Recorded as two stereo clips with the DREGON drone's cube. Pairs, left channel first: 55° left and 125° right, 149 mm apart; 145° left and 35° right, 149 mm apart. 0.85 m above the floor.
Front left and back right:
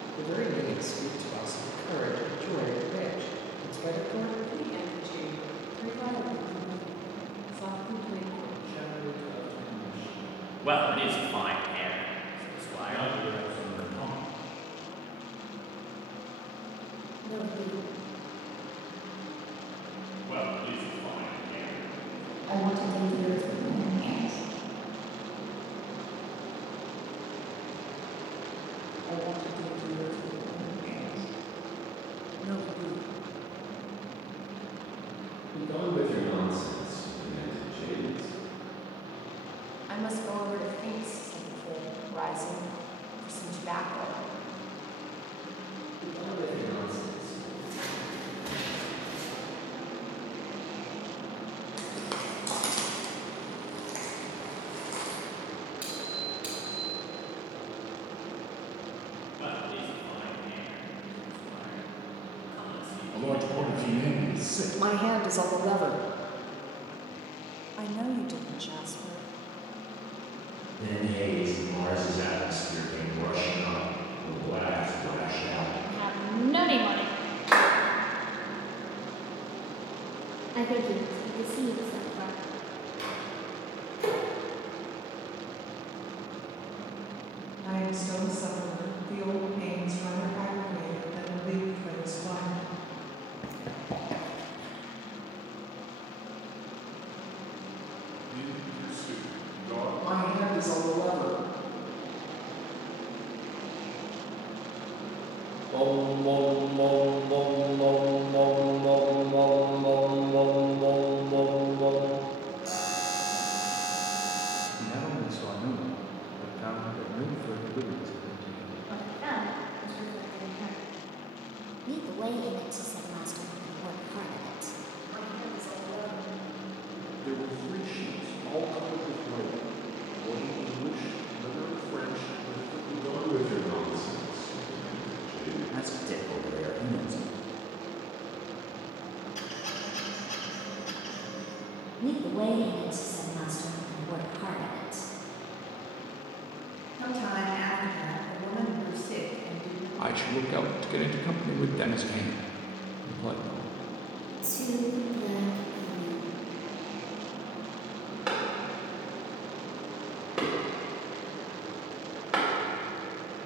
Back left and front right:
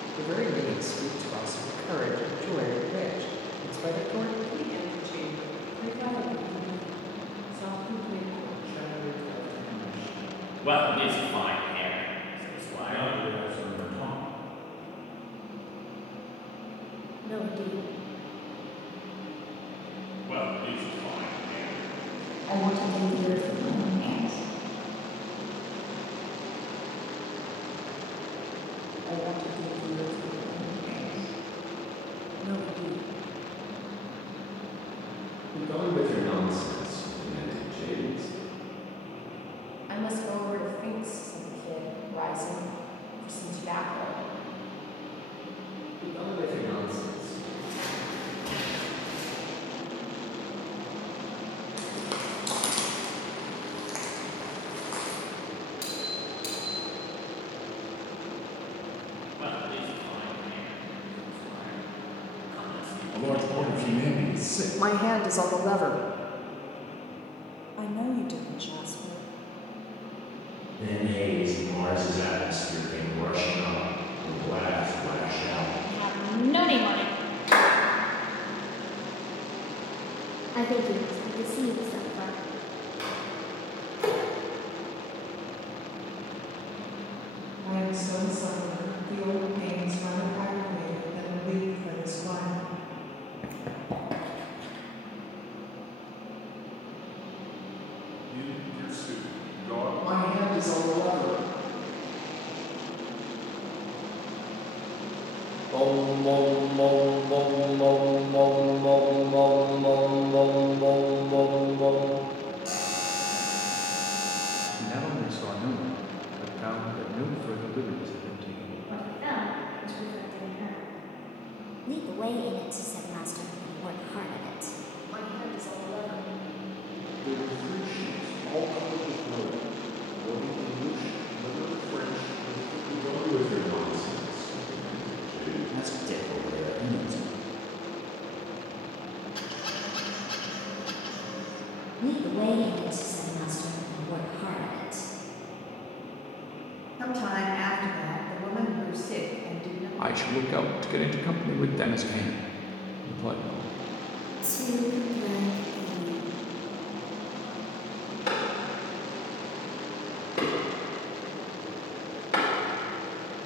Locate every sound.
0.2 s a man speaking: 35° left, 0.9 m
4.4 s a woman speaking: 5° right, 1.3 m
8.6 s a man speaking: straight behind, 1.8 m
10.6 s a man speaking: 145° left, 1.2 m
12.8 s a man speaking: 20° right, 1.4 m
17.2 s a woman speaking: 60° left, 0.7 m
20.3 s a man speaking: 110° left, 1.6 m
22.5 s a woman speaking: 160° right, 1.9 m
29.1 s a woman speaking: 95° right, 1.3 m
32.3 s a woman speaking: 65° right, 0.7 m
35.5 s a man speaking: 55° left, 1.0 m
39.9 s a woman speaking: 145° left, 1.0 m
46.0 s a man speaking: 40° left, 2.0 m
47.5 s scissors: straight behind, 1.7 m
51.8 s footsteps: 40° right, 1.1 m; by 55.2 s 70° left, 1.8 m
55.8 s a squeak: 155° left, 2 m
59.4 s a man speaking: 20° left, 1.6 m
63.1 s a man speaking: 155° right, 0.8 m
64.8 s a woman speaking: 150° right, 0.5 m
67.8 s a woman speaking: 145° left, 0.5 m
70.8 s a man speaking: 45° left, 2.5 m
75.8 s a woman speaking: 175° right, 0.6 m
77.5 s a clap: 150° left, 1.2 m
80.5 s a woman speaking: 155° right, 0.5 m
83.0 s a microwave: 40° left, 1.5 m
87.6 s a woman speaking: 35° right, 0.9 m
93.4 s running footsteps: 30° left, 0.8 m; by 94.8 s straight ahead, 1.4 m
98.3 s a man speaking: 100° right, 1.2 m
100.0 s a woman speaking: 110° left, 1.0 m
105.7 s singing: 135° right, 0.8 m
112.7 s a buzzer: 120° left, 0.5 m
114.8 s a man speaking: 40° left, 0.5 m
118.9 s a woman speaking: 50° right, 2 m
121.9 s a woman speaking: 155° right, 0.5 m
125.1 s a woman speaking: 120° right, 1.2 m
127.2 s a man speaking: 40° right, 0.7 m
132.9 s a man speaking: 20° right, 1.0 m
135.7 s a man speaking: 55° right, 0.8 m
139.3 s a squeak: 90° left, 0.6 m
142.0 s a woman speaking: 135° left, 0.6 m
147.0 s a woman speaking: 65° left, 1.4 m
150.0 s a man speaking: 95° left, 0.5 m
154.4 s a woman speaking: 85° left, 1.7 m
158.3 s a clap: 150° left, 1.8 m